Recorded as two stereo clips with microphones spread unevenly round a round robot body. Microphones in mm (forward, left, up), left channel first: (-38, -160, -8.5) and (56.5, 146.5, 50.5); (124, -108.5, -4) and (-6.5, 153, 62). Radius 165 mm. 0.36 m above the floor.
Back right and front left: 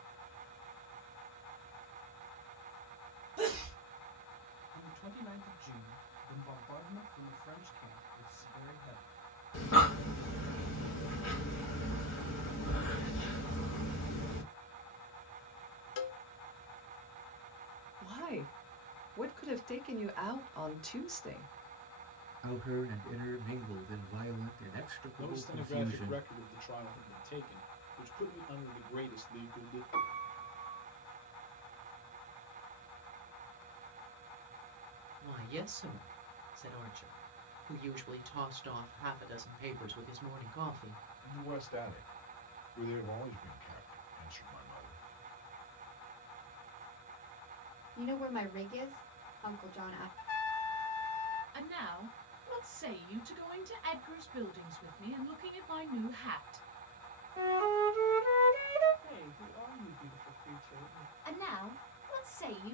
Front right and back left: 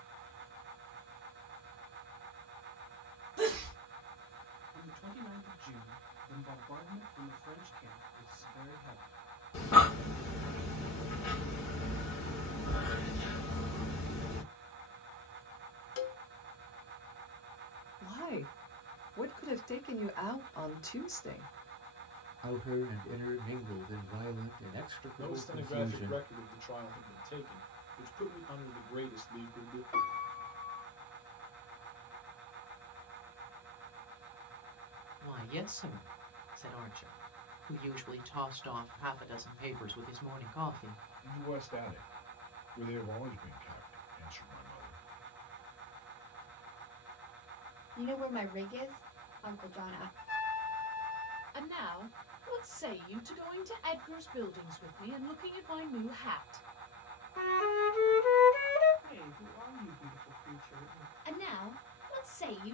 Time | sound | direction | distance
3.4 | a sneeze | 155° left | 1.1 m
4.7 | a man speaking | 165° right | 1.3 m
9.5 | breathing | 65° right | 1.2 m
16.0 | a cowbell | 85° right | 0.5 m
18.0 | a woman speaking | 45° right | 0.9 m
22.4 | a man speaking | 35° left | 1.0 m
25.2 | a man speaking | 105° right | 1.0 m
29.9 | a piano | 125° right | 1.7 m
35.2 | a woman speaking | 20° left | 1.2 m
41.2 | a man speaking | 110° right | 1.5 m
48.0 | a woman speaking | 115° right | 1.4 m
50.2 | a trumpet | 120° right | 0.7 m
51.5 | a woman speaking | 25° left | 0.9 m
57.4 | a flute | 15° right | 1.1 m
59.0 | a woman speaking | 90° right | 1.8 m
61.2 | a woman speaking | 45° right | 1.2 m